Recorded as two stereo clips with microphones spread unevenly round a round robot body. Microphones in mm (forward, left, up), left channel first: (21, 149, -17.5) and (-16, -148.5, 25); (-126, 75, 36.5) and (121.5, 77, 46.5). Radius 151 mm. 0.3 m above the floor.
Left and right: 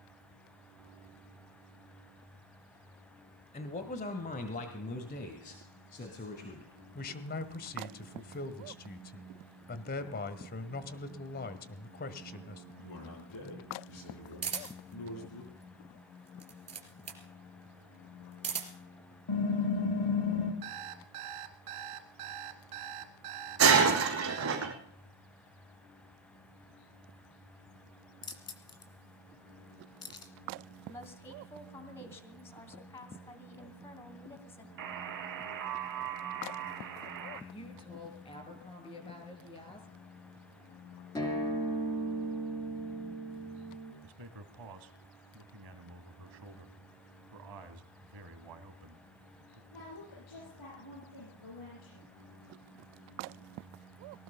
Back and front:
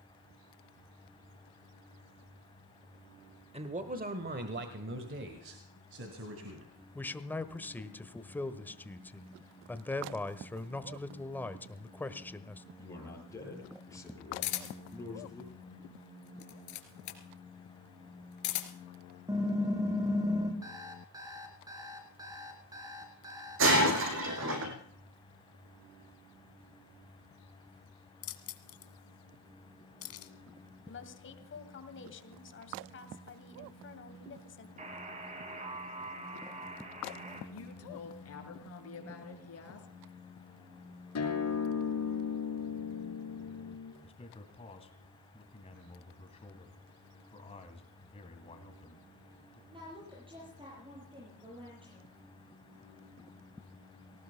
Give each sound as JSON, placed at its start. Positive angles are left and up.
{"t": 3.5, "sound": "a man speaking", "azimuth_deg": 50, "distance_m": 1.2}
{"t": 7.0, "sound": "a man speaking", "azimuth_deg": 105, "distance_m": 1.3}
{"t": 12.8, "sound": "a man speaking", "azimuth_deg": 105, "distance_m": 8.5}
{"t": 14.4, "sound": "a camera shutter", "azimuth_deg": -170, "distance_m": 3.0}
{"t": 19.3, "sound": "typing on a keyboard", "azimuth_deg": 75, "distance_m": 4.0}
{"t": 20.6, "sound": "an alarm clock", "azimuth_deg": -80, "distance_m": 1.9}
{"t": 23.6, "sound": "breaking glass", "azimuth_deg": -50, "distance_m": 2.5}
{"t": 28.2, "sound": "keys jangling", "azimuth_deg": 160, "distance_m": 1.9}
{"t": 30.9, "sound": "a woman speaking", "azimuth_deg": 160, "distance_m": 2.5}
{"t": 34.8, "sound": "a buzzer", "azimuth_deg": -65, "distance_m": 1.6}
{"t": 37.5, "sound": "a woman speaking", "azimuth_deg": 155, "distance_m": 4.5}
{"t": 41.1, "sound": "a guitar", "azimuth_deg": 160, "distance_m": 6.0}
{"t": 44.0, "sound": "a man speaking", "azimuth_deg": -110, "distance_m": 1.9}
{"t": 49.7, "sound": "a woman speaking", "azimuth_deg": 70, "distance_m": 8.0}